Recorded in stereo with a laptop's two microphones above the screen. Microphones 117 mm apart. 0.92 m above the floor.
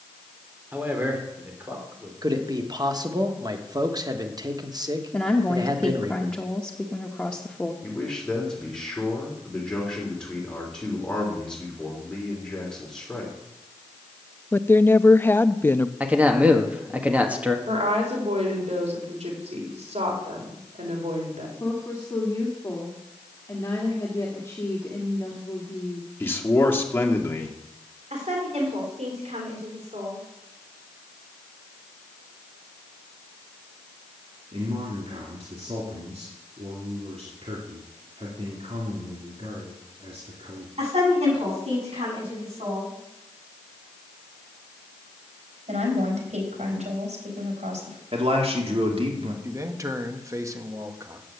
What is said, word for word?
However, the clock would. Could it be possible my folks had been taken sick? And I'm going to pee, cried Joel, speaking across the floor. You wish then to be sure of the junction between our two armies before Lee and Jackson strike. But there never had been a... I could not move. I could not stir. Her eyes avoided those of the gypsies, sought them, and avoided them. Both were still youthful, and neither had yet achieved any notable deed. He swore splendidly. A sudden impulse seemed to come into his soul. In modern times, the sultans, or rulers of Turkey, have been commonly regarded as the caliph. A sudden impulse seemed to come into his soul. And I'm going to pee, cried Joel, speaking across the... At last she drew a deep breath. He then turned, facing Walcott.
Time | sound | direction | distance
0.7 | a man speaking | 15° right (ahead or behind) | 3.5 m
2.2 | a man speaking | 35° right (ahead or behind) | 1.1 m
5.1 | a woman speaking | 15° left (ahead or behind) | 0.8 m
7.8 | a man speaking | 5° left (ahead or behind) | 3.5 m
14.5 | a woman speaking | 20° left (ahead or behind) | 0.6 m
16.0 | a man speaking | 15° right (ahead or behind) | 1.6 m
17.7 | a woman speaking | 75° right (ahead or behind) | 4 m
21.6 | a woman speaking | 25° left (ahead or behind) | 2 m
26.2 | a man speaking | 20° left (ahead or behind) | 2.5 m
28.1 | a woman speaking | 80° right | 3.5 m
34.5 | a man speaking | 60° right (ahead or behind) | 2.5 m
40.8 | a woman speaking | 65° right (ahead or behind) | 7 m
45.7 | a woman speaking | 85° right | 4 m
48.1 | a man speaking | 60° right (ahead or behind) | 2.5 m
49.4 | a man speaking | 30° right (ahead or behind) | 1.5 m